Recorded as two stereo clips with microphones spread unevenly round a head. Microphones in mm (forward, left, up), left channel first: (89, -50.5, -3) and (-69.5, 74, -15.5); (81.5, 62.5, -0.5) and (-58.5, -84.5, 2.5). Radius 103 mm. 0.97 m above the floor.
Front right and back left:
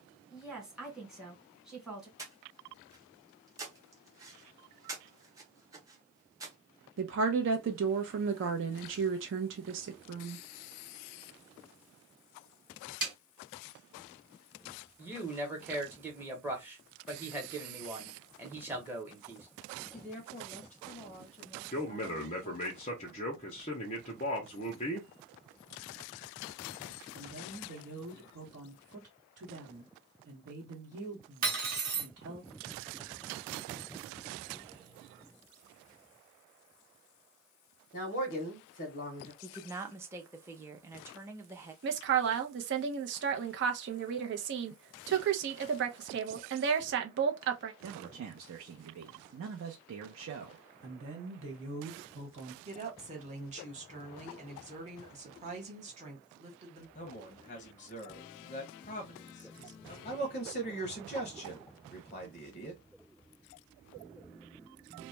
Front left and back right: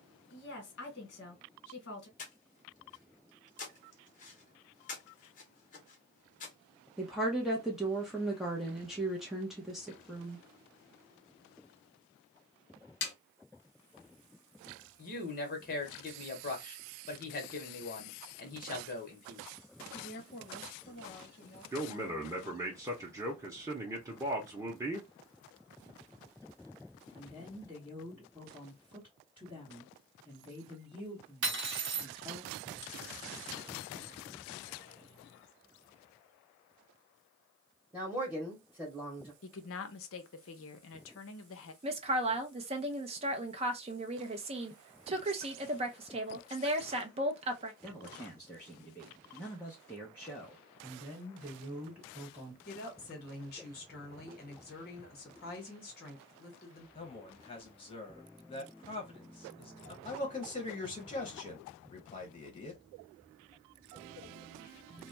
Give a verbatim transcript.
Yes, I think so, she faltered. They parted at the door from the garden, and she returned to the sick room. You never cared to give me a brush, but he has given me one, and he shall go in peace. Joe Miller never made such a joke as sending it to Boggs will be. And then they rode both on foot to them, and bade them yield them until... Now, Morgan, said Longton. He could not mistake the figure in a turning of the head. Miss Carlyle, descending in the startling costume the reader has seen, took her seat at the breakfast table, and there sat bolt upright. Devil a chance there seemed to be. None of us dared show. And then they rode both on. Get up, said Ling Chu sternly, and exerting a surprising strength, lifted them. Someone has observed that Providence is... I will consider your suggestion, replied the idiot.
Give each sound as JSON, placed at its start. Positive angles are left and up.
{"t": 0.3, "sound": "a woman speaking", "azimuth_deg": 60, "distance_m": 1.2}
{"t": 2.2, "sound": "breathing", "azimuth_deg": 80, "distance_m": 0.8}
{"t": 7.0, "sound": "a woman speaking", "azimuth_deg": 140, "distance_m": 0.5}
{"t": 13.0, "sound": "a snare drum", "azimuth_deg": 65, "distance_m": 1.2}
{"t": 15.0, "sound": "a man speaking", "azimuth_deg": 70, "distance_m": 0.9}
{"t": 19.9, "sound": "a woman speaking", "azimuth_deg": 45, "distance_m": 0.8}
{"t": 21.7, "sound": "a man speaking", "azimuth_deg": -70, "distance_m": 0.6}
{"t": 27.1, "sound": "a woman speaking", "azimuth_deg": 145, "distance_m": 1.1}
{"t": 31.4, "sound": "cutlery clinking", "azimuth_deg": -170, "distance_m": 0.9}
{"t": 37.9, "sound": "a man speaking", "azimuth_deg": -55, "distance_m": 0.8}
{"t": 39.4, "sound": "a woman speaking", "azimuth_deg": 65, "distance_m": 0.5}
{"t": 41.8, "sound": "a woman speaking", "azimuth_deg": 165, "distance_m": 0.5}
{"t": 47.8, "sound": "a man speaking", "azimuth_deg": 130, "distance_m": 0.6}
{"t": 50.8, "sound": "a woman speaking", "azimuth_deg": 145, "distance_m": 1.5}
{"t": 52.6, "sound": "a woman speaking", "azimuth_deg": 90, "distance_m": 1.0}
{"t": 57.0, "sound": "a man speaking", "azimuth_deg": 0, "distance_m": 0.7}
{"t": 60.0, "sound": "a man speaking", "azimuth_deg": 0, "distance_m": 0.7}